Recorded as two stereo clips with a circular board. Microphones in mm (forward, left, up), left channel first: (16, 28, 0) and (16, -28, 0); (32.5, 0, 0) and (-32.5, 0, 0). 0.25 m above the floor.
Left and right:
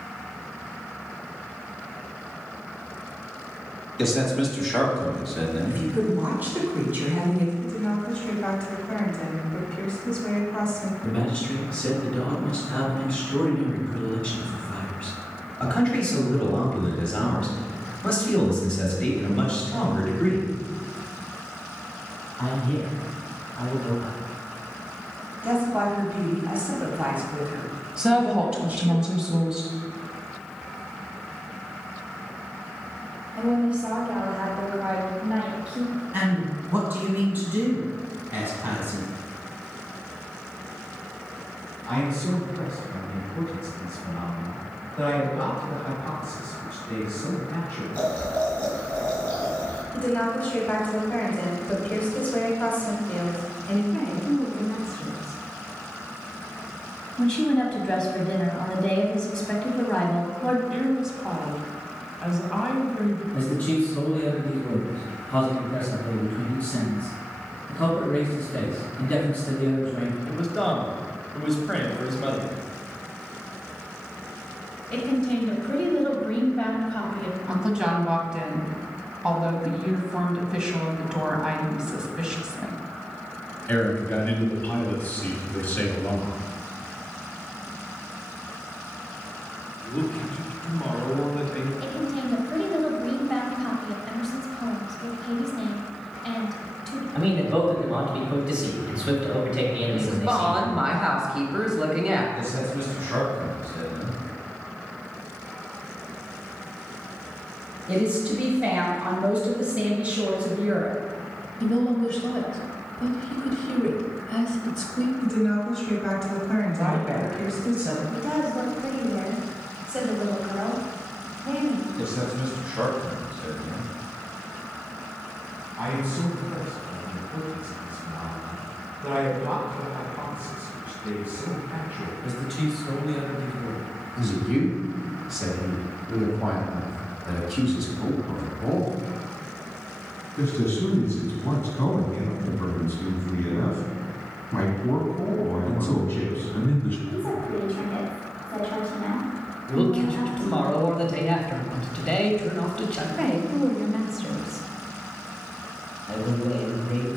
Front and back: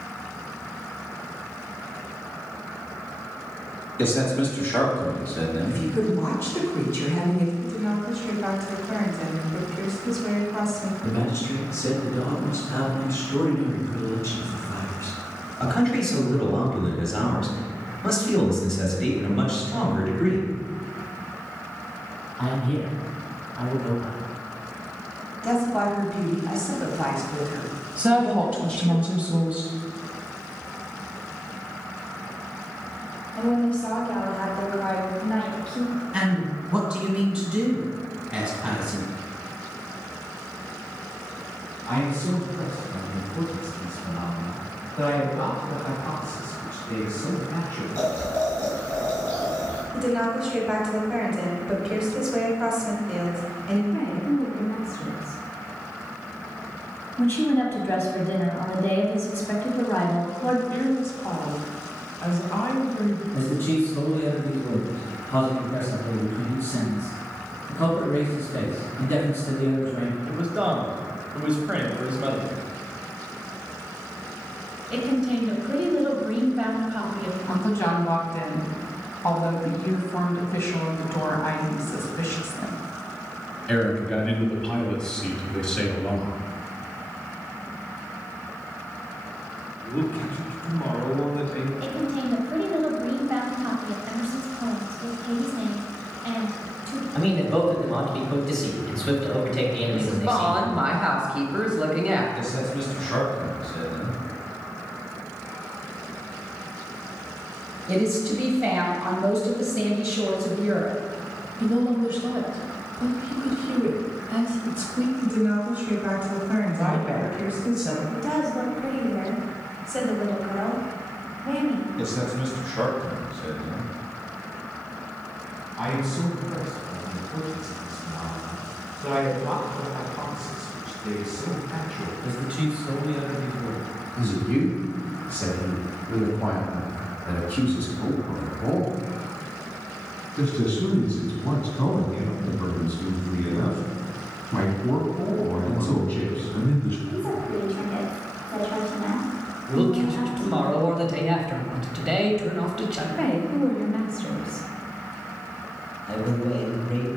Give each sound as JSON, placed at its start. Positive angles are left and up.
{"t": 4.0, "sound": "a man speaking", "azimuth_deg": 0, "distance_m": 1.4}
{"t": 5.7, "sound": "a woman speaking", "azimuth_deg": -40, "distance_m": 1.8}
{"t": 7.6, "sound": "a woman speaking", "azimuth_deg": 80, "distance_m": 1.4}
{"t": 11.0, "sound": "a man speaking", "azimuth_deg": 20, "distance_m": 2.5}
{"t": 15.6, "sound": "a man speaking", "azimuth_deg": 60, "distance_m": 1.6}
{"t": 22.4, "sound": "a man speaking", "azimuth_deg": 60, "distance_m": 1.4}
{"t": 25.4, "sound": "a woman speaking", "azimuth_deg": -65, "distance_m": 1.5}
{"t": 28.0, "sound": "a woman speaking", "azimuth_deg": -145, "distance_m": 1.1}
{"t": 33.4, "sound": "a woman speaking", "azimuth_deg": -45, "distance_m": 1.0}
{"t": 36.1, "sound": "a man speaking", "azimuth_deg": -105, "distance_m": 1.9}
{"t": 41.9, "sound": "a man speaking", "azimuth_deg": 20, "distance_m": 2.0}
{"t": 47.9, "sound": "boiling", "azimuth_deg": 40, "distance_m": 1.9}
{"t": 49.9, "sound": "a woman speaking", "azimuth_deg": 110, "distance_m": 1.4}
{"t": 53.9, "sound": "a woman speaking", "azimuth_deg": 5, "distance_m": 2.0}
{"t": 57.2, "sound": "a woman speaking", "azimuth_deg": 25, "distance_m": 1.3}
{"t": 60.7, "sound": "a woman speaking", "azimuth_deg": -15, "distance_m": 1.3}
{"t": 63.3, "sound": "a man speaking", "azimuth_deg": 40, "distance_m": 2.5}
{"t": 70.2, "sound": "a man speaking", "azimuth_deg": 160, "distance_m": 1.0}
{"t": 74.9, "sound": "a woman speaking", "azimuth_deg": 110, "distance_m": 0.9}
{"t": 77.5, "sound": "a woman speaking", "azimuth_deg": -20, "distance_m": 1.2}
{"t": 83.7, "sound": "a man speaking", "azimuth_deg": 70, "distance_m": 1.1}
{"t": 89.8, "sound": "a man speaking", "azimuth_deg": 30, "distance_m": 1.3}
{"t": 91.8, "sound": "a woman speaking", "azimuth_deg": 160, "distance_m": 1.1}
{"t": 97.2, "sound": "a man speaking", "azimuth_deg": -65, "distance_m": 1.6}
{"t": 99.9, "sound": "a woman speaking", "azimuth_deg": -140, "distance_m": 0.9}
{"t": 102.4, "sound": "a man speaking", "azimuth_deg": -75, "distance_m": 1.9}
{"t": 107.9, "sound": "a woman speaking", "azimuth_deg": -115, "distance_m": 1.0}
{"t": 111.6, "sound": "a woman speaking", "azimuth_deg": 140, "distance_m": 1.1}
{"t": 115.2, "sound": "a woman speaking", "azimuth_deg": 165, "distance_m": 1.4}
{"t": 116.8, "sound": "a woman speaking", "azimuth_deg": -105, "distance_m": 1.3}
{"t": 118.1, "sound": "a woman speaking", "azimuth_deg": -70, "distance_m": 1.2}
{"t": 122.0, "sound": "a man speaking", "azimuth_deg": -130, "distance_m": 1.2}
{"t": 125.8, "sound": "a man speaking", "azimuth_deg": -100, "distance_m": 1.8}
{"t": 132.2, "sound": "a man speaking", "azimuth_deg": 165, "distance_m": 1.1}
{"t": 134.2, "sound": "a man speaking", "azimuth_deg": -10, "distance_m": 1.7}
{"t": 140.4, "sound": "a man speaking", "azimuth_deg": 50, "distance_m": 1.6}
{"t": 145.7, "sound": "a man speaking", "azimuth_deg": 45, "distance_m": 2.0}
{"t": 147.1, "sound": "a woman speaking", "azimuth_deg": 50, "distance_m": 1.3}
{"t": 149.7, "sound": "a man speaking", "azimuth_deg": 110, "distance_m": 1.0}
{"t": 153.2, "sound": "a woman speaking", "azimuth_deg": -20, "distance_m": 0.9}
{"t": 156.1, "sound": "a man speaking", "azimuth_deg": -25, "distance_m": 1.4}